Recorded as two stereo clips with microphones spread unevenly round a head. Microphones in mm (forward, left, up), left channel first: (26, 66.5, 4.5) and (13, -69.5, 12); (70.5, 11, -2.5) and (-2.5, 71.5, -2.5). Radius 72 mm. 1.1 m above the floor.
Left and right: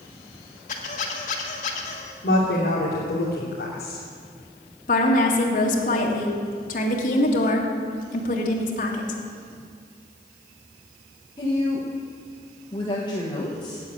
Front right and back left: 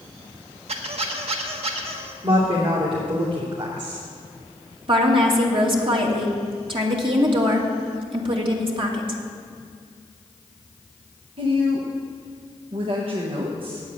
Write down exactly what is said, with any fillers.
Mothman nodded at the looking glass. Bartle Massey rose quietly, turned the key in the door, and put it in his pocket. Can you, without your notes?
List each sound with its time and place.
0.7 s a squeak: 125° left, 1.4 m
2.2 s a woman speaking: 110° left, 3 m
4.9 s a woman speaking: 110° left, 2.0 m
11.4 s a woman speaking: 140° left, 1.2 m